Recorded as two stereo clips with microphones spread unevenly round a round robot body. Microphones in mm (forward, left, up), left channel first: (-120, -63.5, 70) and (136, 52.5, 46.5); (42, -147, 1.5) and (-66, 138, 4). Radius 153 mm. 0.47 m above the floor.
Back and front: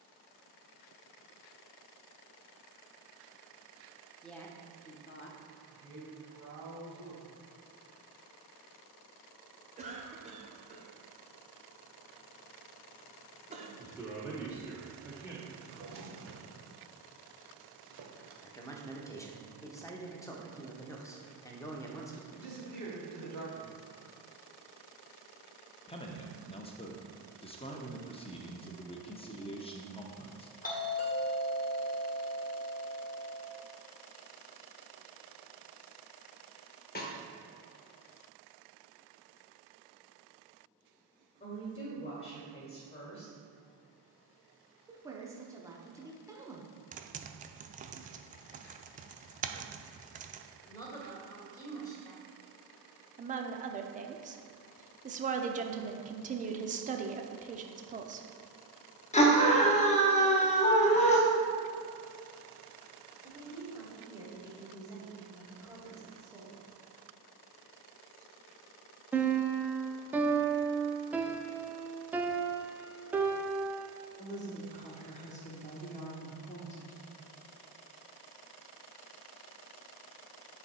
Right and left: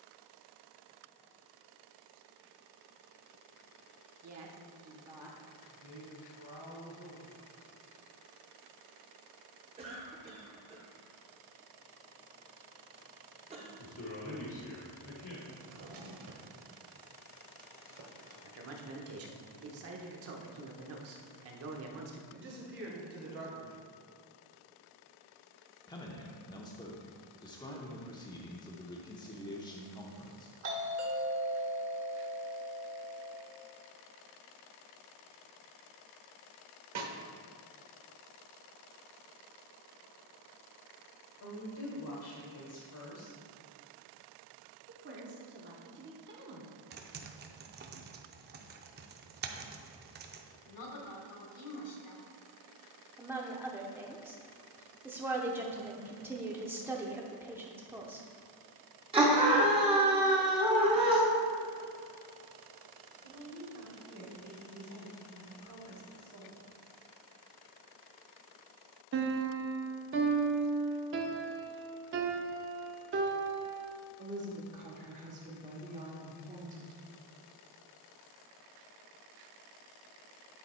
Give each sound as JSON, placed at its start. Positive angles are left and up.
{"t": 4.2, "sound": "a woman speaking", "azimuth_deg": 110, "distance_m": 1.1}
{"t": 5.7, "sound": "a man speaking", "azimuth_deg": 0, "distance_m": 2.5}
{"t": 9.8, "sound": "a cough", "azimuth_deg": 55, "distance_m": 1.3}
{"t": 13.8, "sound": "a man speaking", "azimuth_deg": -55, "distance_m": 1.2}
{"t": 15.5, "sound": "a drawer", "azimuth_deg": 65, "distance_m": 1.1}
{"t": 18.4, "sound": "a man speaking", "azimuth_deg": 125, "distance_m": 0.9}
{"t": 22.3, "sound": "a man speaking", "azimuth_deg": 55, "distance_m": 3.0}
{"t": 25.9, "sound": "a man speaking", "azimuth_deg": -115, "distance_m": 0.7}
{"t": 30.6, "sound": "a doorbell", "azimuth_deg": 145, "distance_m": 1.9}
{"t": 37.0, "sound": "a snare drum", "azimuth_deg": 145, "distance_m": 1.0}
{"t": 41.4, "sound": "a woman speaking", "azimuth_deg": -85, "distance_m": 1.8}
{"t": 44.9, "sound": "a woman speaking", "azimuth_deg": 90, "distance_m": 0.9}
{"t": 46.9, "sound": "typing on a keyboard", "azimuth_deg": 70, "distance_m": 0.5}
{"t": 50.6, "sound": "a woman speaking", "azimuth_deg": -75, "distance_m": 2.0}
{"t": 53.2, "sound": "a woman speaking", "azimuth_deg": 35, "distance_m": 0.8}
{"t": 59.1, "sound": "a scream", "azimuth_deg": 160, "distance_m": 1.3}
{"t": 63.2, "sound": "a woman speaking", "azimuth_deg": 100, "distance_m": 2.5}
{"t": 69.1, "sound": "a piano", "azimuth_deg": 100, "distance_m": 0.6}
{"t": 74.2, "sound": "a woman speaking", "azimuth_deg": 155, "distance_m": 1.4}